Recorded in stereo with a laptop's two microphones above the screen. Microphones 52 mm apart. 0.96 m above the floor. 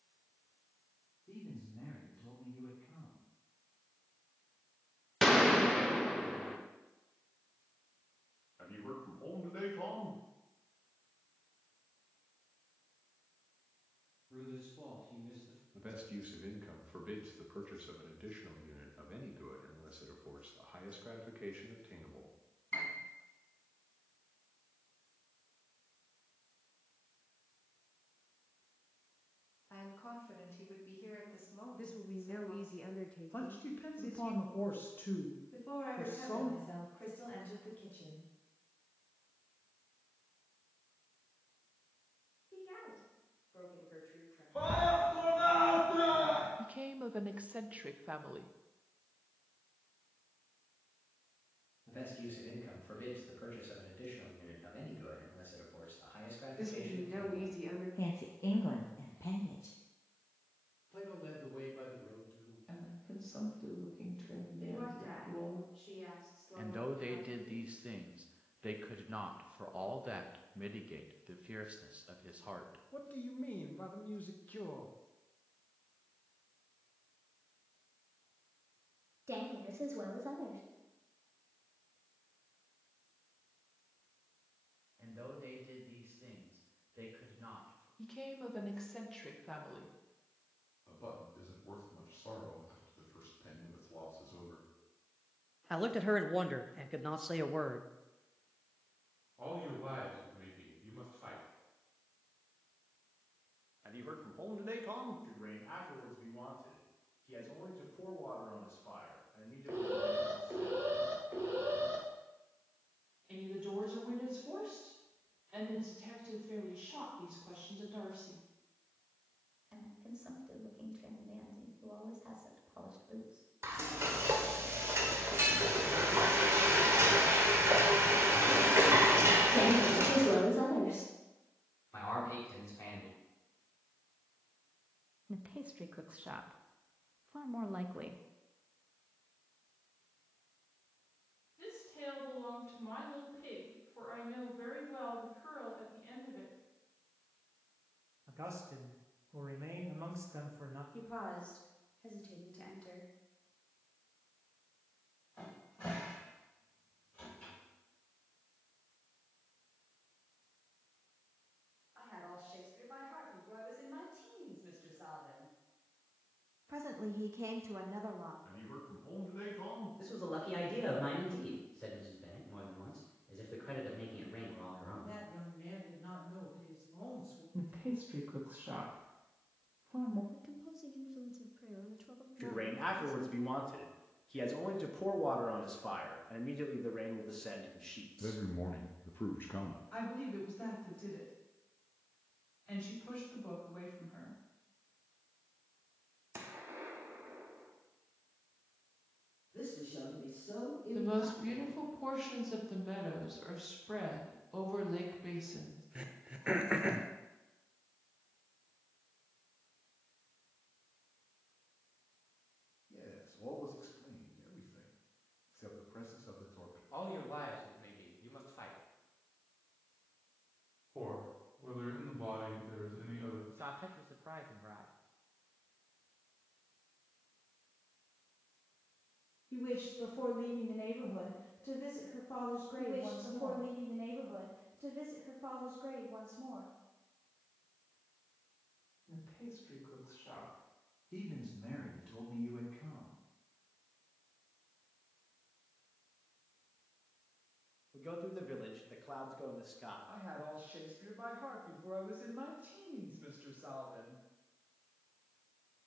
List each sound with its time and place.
1.3 s a man speaking: 45° left (ahead or behind), 2 m
5.2 s a gunshot: 5° left (ahead or behind), 0.9 m
8.6 s a man speaking: 55° left (ahead or behind), 4 m
14.3 s a man speaking: 5° right (ahead or behind), 1.1 m
15.7 s a man speaking: 25° right (ahead or behind), 1.4 m
22.7 s a piano: 30° left (ahead or behind), 1.2 m
29.7 s a woman speaking: 50° left (ahead or behind), 1.4 m
31.8 s a woman speaking: 20° left (ahead or behind), 0.6 m
33.3 s a woman speaking: 40° left (ahead or behind), 0.7 m
35.5 s a woman speaking: 35° left (ahead or behind), 2.5 m
42.5 s a woman speaking: 70° left (ahead or behind), 4 m
44.5 s a scream: 15° left (ahead or behind), 1.0 m
46.6 s a woman speaking: 30° right (ahead or behind), 0.5 m
51.9 s a man speaking: 40° left (ahead or behind), 1.6 m
56.6 s a woman speaking: centre (ahead or behind), 2 m
58.0 s a woman speaking: 70° left (ahead or behind), 0.6 m
60.9 s a man speaking: 55° left (ahead or behind), 3.5 m
62.7 s a woman speaking: 10° left (ahead or behind), 1.6 m
64.6 s a woman speaking: 5° left (ahead or behind), 2.5 m
66.6 s a man speaking: 25° right (ahead or behind), 0.8 m
72.9 s a man speaking: 35° left (ahead or behind), 0.7 m
79.3 s a woman speaking: 70° right (ahead or behind), 1.3 m
85.0 s a man speaking: 60° right (ahead or behind), 1.9 m
88.0 s a woman speaking: 10° left (ahead or behind), 0.8 m
90.9 s a man speaking: 60° left (ahead or behind), 2.5 m
95.7 s a man speaking: 5° right (ahead or behind), 0.5 m
99.4 s a man speaking: 25° right (ahead or behind), 1.6 m
103.8 s a man speaking: 55° right (ahead or behind), 0.8 m
105.2 s a man speaking: 60° left (ahead or behind), 3.5 m
109.7 s an alarm: 65° right (ahead or behind), 1.9 m
113.3 s a woman speaking: 20° right (ahead or behind), 3 m
119.7 s a woman speaking: 15° right (ahead or behind), 1.9 m
123.6 s frying: 65° right (ahead or behind), 1.1 m
129.5 s a woman speaking: 60° left (ahead or behind), 2.5 m
131.9 s a man speaking: 75° left (ahead or behind), 2.5 m
135.3 s a woman speaking: 25° right (ahead or behind), 0.7 m
141.6 s a woman speaking: 65° left (ahead or behind), 3.5 m
148.3 s a man speaking: 75° right (ahead or behind), 1.0 m
150.9 s a woman speaking: 25° left (ahead or behind), 1.3 m
155.4 s a cupboard door: 35° left (ahead or behind), 3 m
161.9 s a woman speaking: 30° right (ahead or behind), 3 m
166.7 s a woman speaking: 70° right (ahead or behind), 0.7 m
168.4 s a man speaking: 80° left, 3 m
170.0 s a man speaking: 25° left (ahead or behind), 3.5 m
175.1 s a woman speaking: 55° left (ahead or behind), 3 m
177.5 s a woman speaking: 35° right (ahead or behind), 1.1 m
180.3 s a woman speaking: 10° right (ahead or behind), 0.6 m
182.4 s a man speaking: 10° left (ahead or behind), 1.2 m
188.2 s a man speaking: 45° left (ahead or behind), 0.7 m
189.9 s a woman speaking: 35° left (ahead or behind), 3.5 m
196.3 s a gunshot: 65° right (ahead or behind), 0.9 m
199.5 s a man speaking: 40° left (ahead or behind), 1.8 m
200.9 s a woman speaking: 5° right (ahead or behind), 1.1 m
205.9 s throat clearing: 20° right (ahead or behind), 0.7 m
212.9 s a man speaking: 65° left (ahead or behind), 1.7 m
216.9 s a man speaking: 75° left (ahead or behind), 1.2 m
220.9 s a man speaking: 30° right (ahead or behind), 2 m
223.5 s a man speaking: 55° right (ahead or behind), 0.6 m
229.5 s a woman speaking: 55° left (ahead or behind), 1.0 m
232.8 s a woman speaking: 70° right (ahead or behind), 1.2 m
239.1 s a woman speaking: 75° left (ahead or behind), 3 m
241.1 s a man speaking: 15° left (ahead or behind), 1.7 m
247.9 s a man speaking: centre (ahead or behind), 1.5 m
250.1 s a woman speaking: 35° right (ahead or behind), 1.4 m